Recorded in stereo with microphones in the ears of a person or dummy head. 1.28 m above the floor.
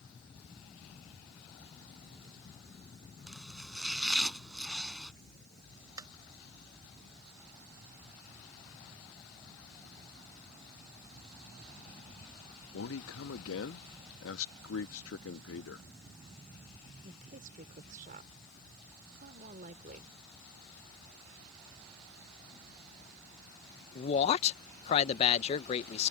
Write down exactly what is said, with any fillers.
Won't he come again? Asked grief-stricken Peter. The pastry cook's shop. Not more likely. What? Cried the badger, greatly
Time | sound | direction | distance
3.3 | chopping | 10° left (ahead or behind) | ?
6.0 | tapping | 25° right (ahead or behind) | ?
12.7 | a man speaking | 80° left | ?
17.0 | a woman speaking | 50° right (ahead or behind) | ?
23.9 | a man speaking | 40° left (ahead or behind) | ?